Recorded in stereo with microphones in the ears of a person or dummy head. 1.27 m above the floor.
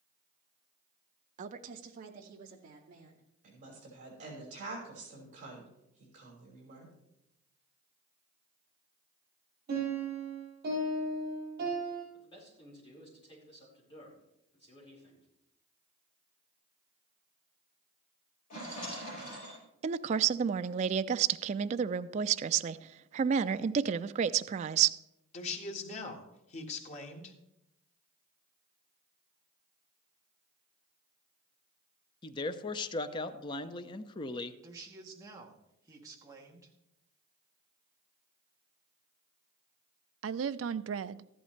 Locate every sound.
1.4 s a woman speaking: 45° right (ahead or behind), 0.6 m; by 3.2 s 50° right (ahead or behind), 3 m
3.4 s a woman speaking: 45° right (ahead or behind), 6 m
9.7 s a piano: 60° right (ahead or behind), 8 m
12.1 s a man speaking: 30° left (ahead or behind), 5 m
18.5 s a rattle: 50° left (ahead or behind), 5 m
19.8 s a woman speaking: 40° right (ahead or behind), 0.5 m
25.3 s a man speaking: 40° left (ahead or behind), 1.8 m
32.2 s a man speaking: 25° left (ahead or behind), 0.7 m
34.6 s a man speaking: 20° right (ahead or behind), 1.6 m
40.2 s a woman speaking: 75° right (ahead or behind), 0.5 m